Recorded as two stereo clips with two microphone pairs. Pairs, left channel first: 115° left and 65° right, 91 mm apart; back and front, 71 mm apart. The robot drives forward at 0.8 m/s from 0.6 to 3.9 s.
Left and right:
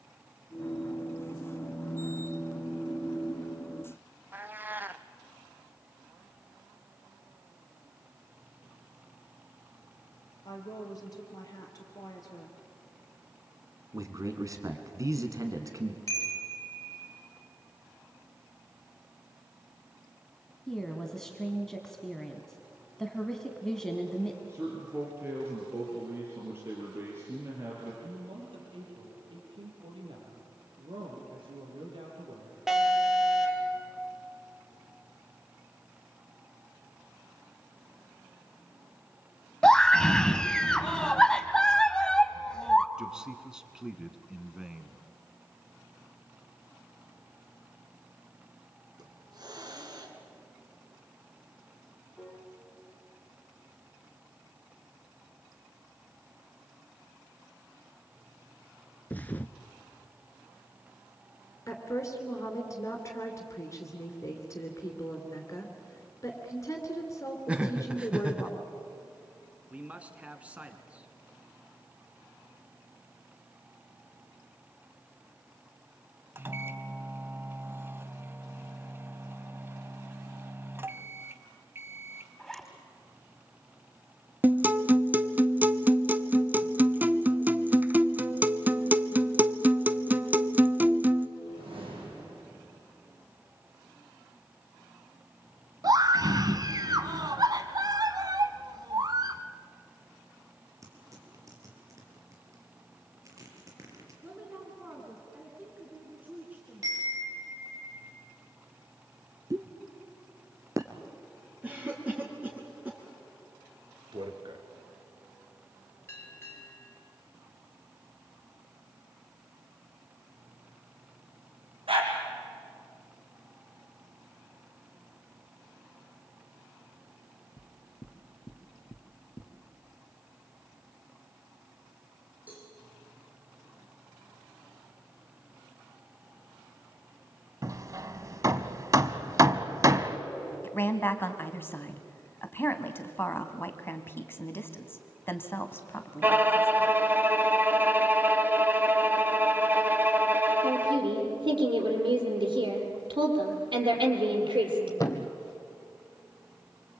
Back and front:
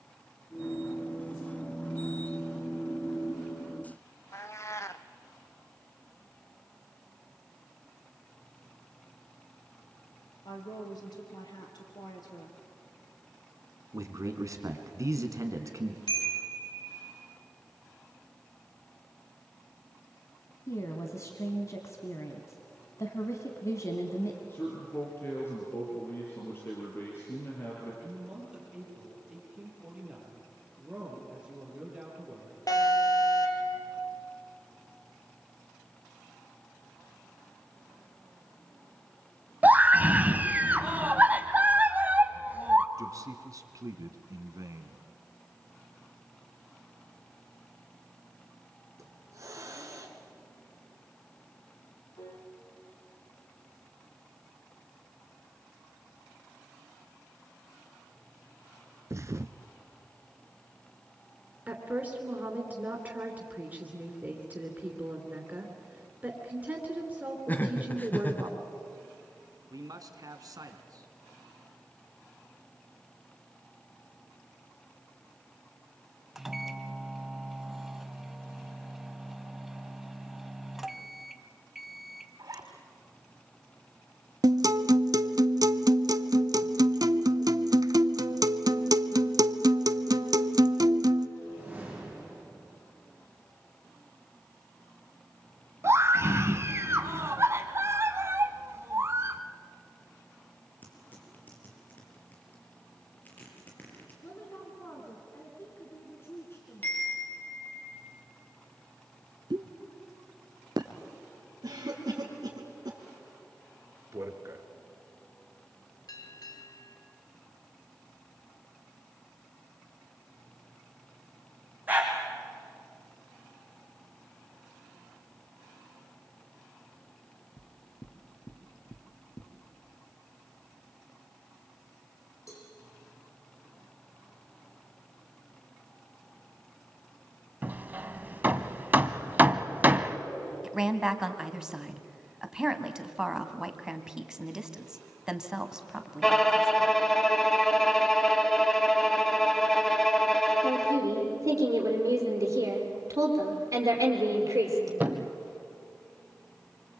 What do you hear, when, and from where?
4.3 s a cat meowing: 130° right, 0.9 m
10.4 s a woman speaking: 165° left, 4 m
13.9 s a man speaking: 20° right, 2.5 m
16.1 s a chime: 175° left, 9 m
20.7 s a woman speaking: 160° right, 1.6 m
24.5 s a man speaking: 125° right, 4.5 m
28.0 s a man speaking: 75° right, 6 m
32.7 s an alarm: 145° right, 3 m
39.6 s a scream: 40° left, 1.3 m
43.0 s a man speaking: 20° left, 1.8 m
49.0 s a hiss: 35° right, 3 m
52.2 s a piano: 155° right, 6.5 m
59.1 s a thud: 45° left, 0.9 m
61.7 s a woman speaking: 65° left, 3 m
67.5 s laughter: 130° right, 1.6 m
69.7 s a man speaking: 10° left, 2.5 m
76.3 s a microwave: 80° right, 0.9 m
82.4 s a zipper: 30° left, 5 m
84.4 s a guitar: 5° left, 0.7 m
91.4 s a whoosh: 70° right, 8 m
95.8 s a scream: 35° right, 1.6 m
100.8 s tearing paper: 115° right, 5 m
104.2 s a woman speaking: 130° right, 3 m
106.8 s a chime: 115° right, 6 m
109.5 s a pop: 10° right, 1.8 m
111.6 s a cough: 15° left, 3.5 m
114.1 s a man speaking: 40° right, 3 m
116.1 s a bell: 175° left, 3 m
121.9 s a dog barking: 65° right, 4.5 m
127.6 s knocking: 155° left, 2.5 m
132.5 s a cowbell: 135° right, 7.5 m
137.6 s hammering: 45° right, 1.0 m
140.6 s a woman speaking: 75° left, 1.8 m
146.2 s a violin: 100° right, 1.2 m
150.6 s a woman speaking: 40° right, 5.5 m
155.0 s a thud: 65° left, 1.9 m